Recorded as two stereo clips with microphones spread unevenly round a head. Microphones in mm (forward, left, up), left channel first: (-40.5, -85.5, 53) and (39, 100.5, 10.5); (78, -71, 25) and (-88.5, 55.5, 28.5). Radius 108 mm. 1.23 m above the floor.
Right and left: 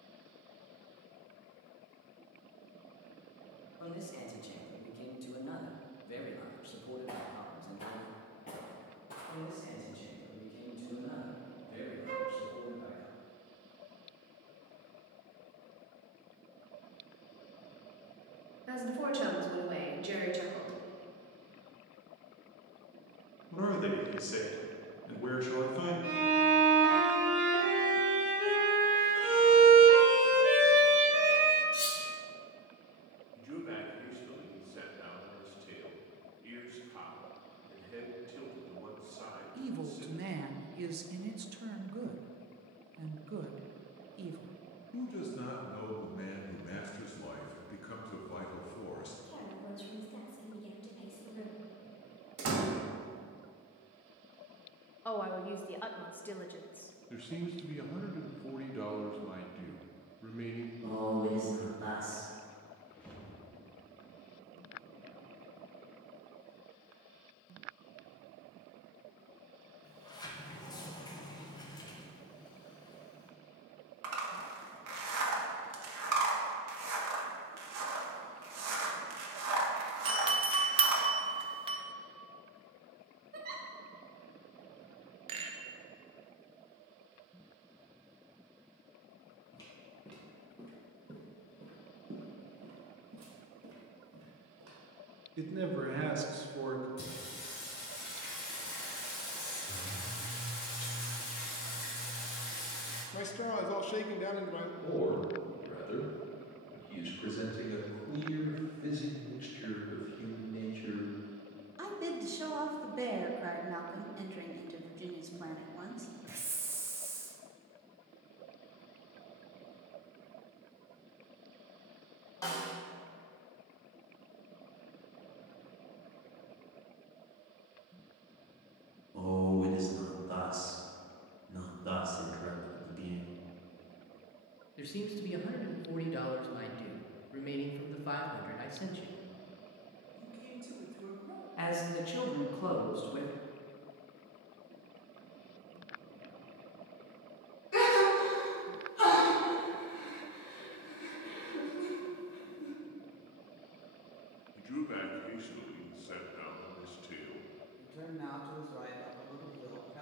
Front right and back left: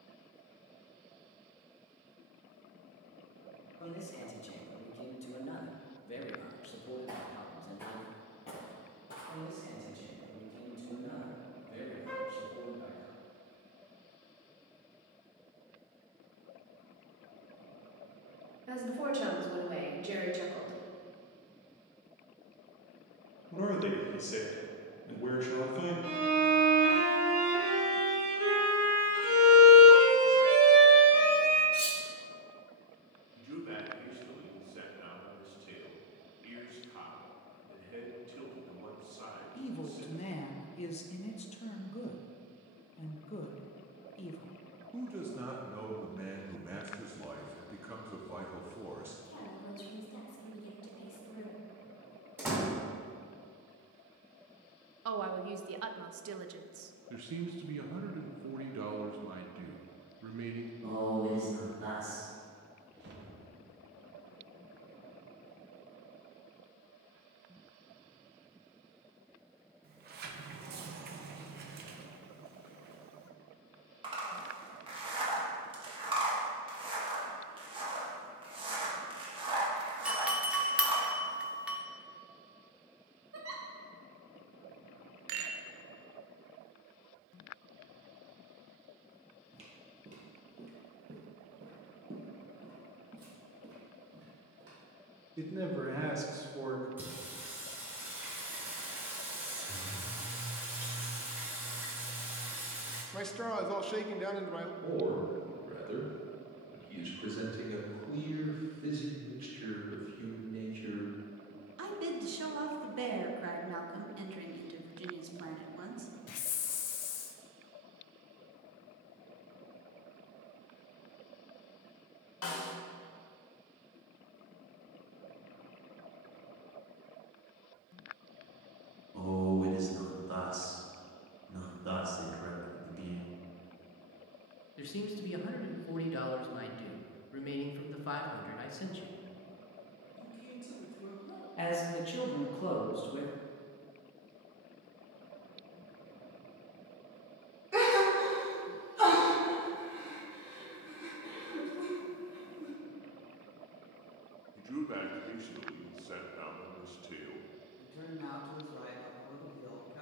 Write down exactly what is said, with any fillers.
From this antechamber we came to another, very large, supported by columns and roof. From this antechamber we came to another, very large, supported by columns. As the four chums went away, Jerry chuckled. What are they, he said, and where shall I find them? Evil to man is in its turn good, and good evil. Who does not know the man who masters life and becomes a vital force? Carol rose from his desk and began to pace the room. Oh, I will use the utmost diligence. There seems to be one hundred forty dollars my due, remaining... Oh, it is not less. It never asks for it. My straw is all shaken down into my... Or, rather, he is presenting a clear, fizzy mixture of human nature. I bid to show off the bear, cried Malcolm, entering into Virginia's plan at once. There seems to be one hundred forty dollars my due, remaining from the five hundred I sent you. As the children closed with... He drew back hastily and sat down on his tail. He turned now to his right up a little hill.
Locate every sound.
3.8 s a man speaking: 95° right, 1.0 m
7.1 s footsteps: 165° right, 1.3 m; by 9.4 s 80° right, 2.5 m
9.3 s a man speaking: 170° right, 2.5 m
12.1 s a flute: 45° left, 0.8 m
18.7 s a woman speaking: 85° left, 1.7 m
23.5 s a man speaking: 95° right, 0.8 m
26.0 s a violin: 155° left, 1.8 m
31.7 s cutlery clinking: 105° right, 1.4 m
33.4 s a man speaking: 145° left, 1.6 m
39.5 s a woman speaking: 25° left, 0.6 m
44.9 s a man speaking: 140° right, 0.7 m
49.2 s a woman speaking: 50° right, 2 m
52.4 s a door slam: 65° left, 2 m
55.0 s a woman speaking: 165° left, 0.6 m
57.1 s a man speaking: 155° left, 0.5 m
60.8 s a man speaking: 115° left, 1.6 m
62.9 s a whoosh: 170° left, 0.8 m
69.8 s a sliding door: 175° right, 0.6 m
74.0 s a zipper: 75° left, 1.1 m
80.0 s a doorbell: 60° left, 0.8 m
83.3 s a giggle: 120° left, 1.1 m
85.3 s a rattle: 135° left, 0.6 m
89.5 s footsteps: 165° right, 1.7 m; by 94.8 s 85° left, 3 m
95.4 s a man speaking: 70° left, 1.0 m
97.0 s singing: 140° right, 1.5 m
103.1 s a man speaking: 120° right, 0.5 m
104.8 s a man speaking: 165° right, 2.5 m
111.8 s a woman speaking: 140° left, 0.9 m
116.3 s a hiss: 15° right, 0.5 m
122.4 s a snare drum: 35° right, 1.4 m
129.1 s a man speaking: 115° left, 1.7 m
134.8 s a man speaking: 65° right, 0.8 m
140.2 s a man speaking: 20° left, 1.3 m
141.6 s a man speaking: 100° right, 0.9 m
147.7 s a gasp: 140° right, 2 m
154.6 s a man speaking: 145° right, 0.8 m
157.8 s a man speaking: 20° right, 0.8 m